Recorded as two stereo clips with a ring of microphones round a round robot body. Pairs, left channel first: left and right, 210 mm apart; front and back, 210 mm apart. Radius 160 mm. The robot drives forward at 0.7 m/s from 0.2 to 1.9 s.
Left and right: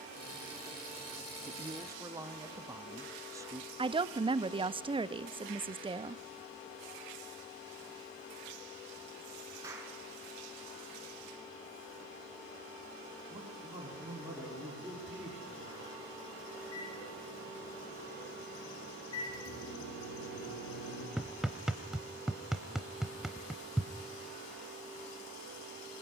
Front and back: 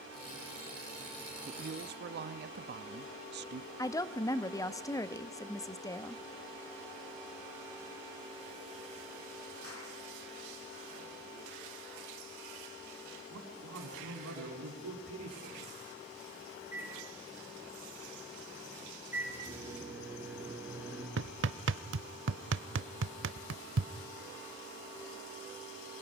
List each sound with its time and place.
1.5 s a woman speaking: 145° right, 0.5 m; by 3.7 s 165° right, 0.7 m
3.8 s a woman speaking: 55° right, 0.9 m
9.6 s a clap: 15° right, 7 m
13.3 s a man speaking: 170° right, 6 m
16.7 s a microwave: 100° left, 7.5 m
21.2 s hammering: straight behind, 0.6 m